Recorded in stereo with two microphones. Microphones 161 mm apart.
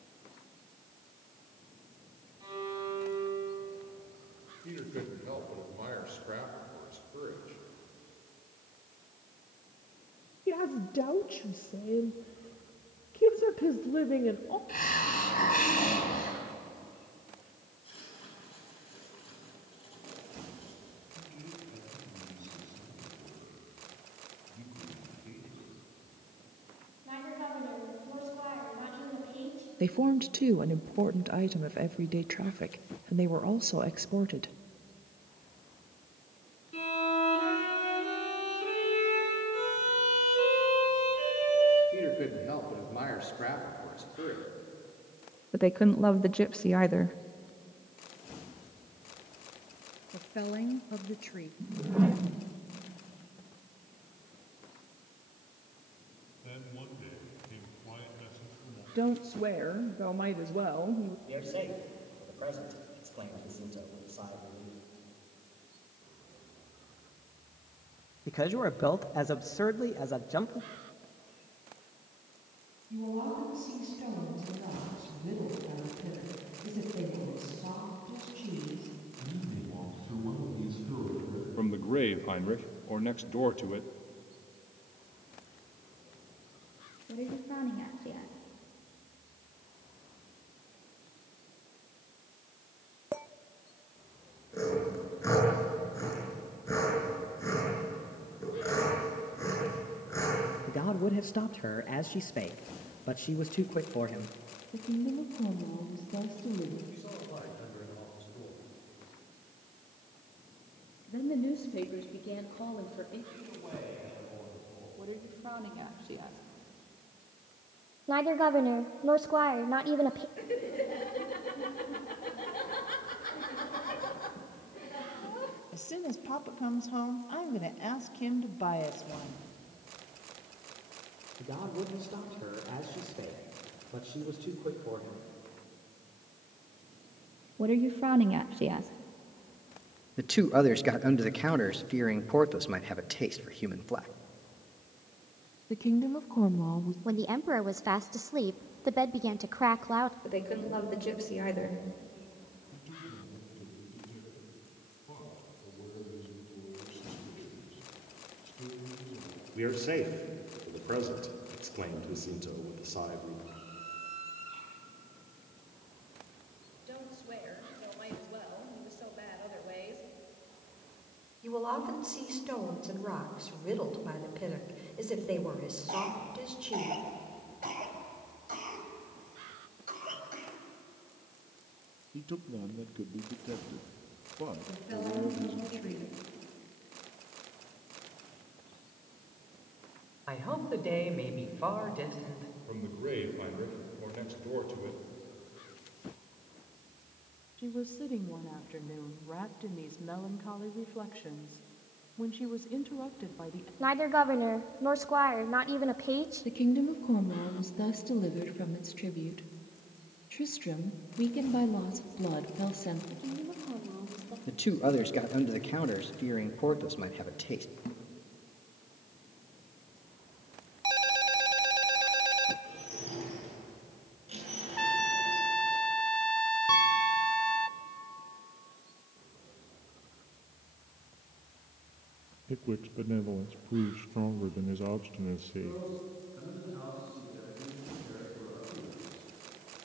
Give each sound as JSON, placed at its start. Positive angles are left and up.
{"t": 2.4, "sound": "a violin", "side_deg": -25, "distance_m": 8.0}
{"t": 4.6, "sound": "a man speaking", "side_deg": -75, "distance_m": 4.0}
{"t": 10.5, "sound": "a woman speaking", "side_deg": 55, "distance_m": 0.6}
{"t": 14.7, "sound": "a hiss", "side_deg": 60, "distance_m": 3.5}
{"t": 17.8, "sound": "writing", "side_deg": 35, "distance_m": 9.5}
{"t": 21.1, "sound": "a man speaking", "side_deg": -50, "distance_m": 8.5}
{"t": 27.1, "sound": "a woman speaking", "side_deg": -45, "distance_m": 7.5}
{"t": 29.8, "sound": "a woman speaking", "side_deg": -65, "distance_m": 0.6}
{"t": 36.7, "sound": "a violin", "side_deg": 40, "distance_m": 5.5}
{"t": 41.9, "sound": "a man speaking", "side_deg": 75, "distance_m": 2.5}
{"t": 45.5, "sound": "a woman speaking", "side_deg": 5, "distance_m": 0.5}
{"t": 50.1, "sound": "a woman speaking", "side_deg": 75, "distance_m": 0.7}
{"t": 51.6, "sound": "a whoosh", "side_deg": -10, "distance_m": 1.1}
{"t": 56.4, "sound": "a man speaking", "side_deg": 55, "distance_m": 6.5}
{"t": 59.0, "sound": "a woman speaking", "side_deg": -75, "distance_m": 0.8}
{"t": 61.3, "sound": "a man speaking", "side_deg": -40, "distance_m": 4.5}
{"t": 68.3, "sound": "a man speaking", "side_deg": 20, "distance_m": 0.6}
{"t": 72.9, "sound": "a woman speaking", "side_deg": -60, "distance_m": 5.5}
{"t": 79.2, "sound": "a man speaking", "side_deg": -30, "distance_m": 8.0}
{"t": 81.6, "sound": "a man speaking", "side_deg": 45, "distance_m": 1.0}
{"t": 87.1, "sound": "a woman speaking", "side_deg": 65, "distance_m": 2.0}
{"t": 93.1, "sound": "a clink", "side_deg": -15, "distance_m": 0.6}
{"t": 94.5, "sound": "sawing", "side_deg": 15, "distance_m": 9.5}
{"t": 100.7, "sound": "a man speaking", "side_deg": 55, "distance_m": 0.7}
{"t": 104.7, "sound": "a woman speaking", "side_deg": 55, "distance_m": 1.9}
{"t": 106.9, "sound": "a man speaking", "side_deg": 50, "distance_m": 5.0}
{"t": 111.1, "sound": "a woman speaking", "side_deg": 80, "distance_m": 1.5}
{"t": 113.3, "sound": "a man speaking", "side_deg": -5, "distance_m": 6.5}
{"t": 115.0, "sound": "a woman speaking", "side_deg": -35, "distance_m": 2.5}
{"t": 118.1, "sound": "a woman speaking", "side_deg": -25, "distance_m": 0.6}
{"t": 120.4, "sound": "laughter", "side_deg": 60, "distance_m": 1.9}
{"t": 125.7, "sound": "a woman speaking", "side_deg": 45, "distance_m": 1.1}
{"t": 131.4, "sound": "a man speaking", "side_deg": -50, "distance_m": 2.5}
{"t": 137.6, "sound": "a woman speaking", "side_deg": -40, "distance_m": 0.6}
{"t": 140.2, "sound": "a man speaking", "side_deg": 0, "distance_m": 0.9}
{"t": 145.7, "sound": "a woman speaking", "side_deg": 20, "distance_m": 0.6}
{"t": 147.1, "sound": "a woman speaking", "side_deg": -20, "distance_m": 0.5}
{"t": 150.2, "sound": "a woman speaking", "side_deg": 65, "distance_m": 2.5}
{"t": 152.7, "sound": "a man speaking", "side_deg": 45, "distance_m": 9.0}
{"t": 159.6, "sound": "a man speaking", "side_deg": -70, "distance_m": 3.0}
{"t": 163.5, "sound": "a squeak", "side_deg": -40, "distance_m": 6.5}
{"t": 166.9, "sound": "a woman speaking", "side_deg": -80, "distance_m": 4.0}
{"t": 171.4, "sound": "a woman speaking", "side_deg": -5, "distance_m": 4.0}
{"t": 175.9, "sound": "a cough", "side_deg": -60, "distance_m": 6.0}
{"t": 182.1, "sound": "a man speaking", "side_deg": -30, "distance_m": 0.9}
{"t": 184.7, "sound": "a woman speaking", "side_deg": 75, "distance_m": 9.0}
{"t": 190.3, "sound": "a man speaking", "side_deg": -10, "distance_m": 3.5}
{"t": 192.7, "sound": "a man speaking", "side_deg": -60, "distance_m": 4.0}
{"t": 197.6, "sound": "a woman speaking", "side_deg": 10, "distance_m": 1.3}
{"t": 203.8, "sound": "a woman speaking", "side_deg": -20, "distance_m": 0.9}
{"t": 206.4, "sound": "a woman speaking", "side_deg": 65, "distance_m": 1.6}
{"t": 213.1, "sound": "a woman speaking", "side_deg": -25, "distance_m": 2.0}
{"t": 214.5, "sound": "a man speaking", "side_deg": 40, "distance_m": 1.4}
{"t": 217.8, "sound": "a thud", "side_deg": 65, "distance_m": 1.8}
{"t": 220.8, "sound": "a ringtone", "side_deg": -30, "distance_m": 1.1}
{"t": 222.6, "sound": "dishes clattering", "side_deg": -40, "distance_m": 9.0}
{"t": 224.8, "sound": "a trumpet", "side_deg": 5, "distance_m": 0.6}
{"t": 226.7, "sound": "a piano", "side_deg": 25, "distance_m": 4.0}
{"t": 232.5, "sound": "a man speaking", "side_deg": -45, "distance_m": 0.6}
{"t": 235.6, "sound": "a man speaking", "side_deg": -15, "distance_m": 8.5}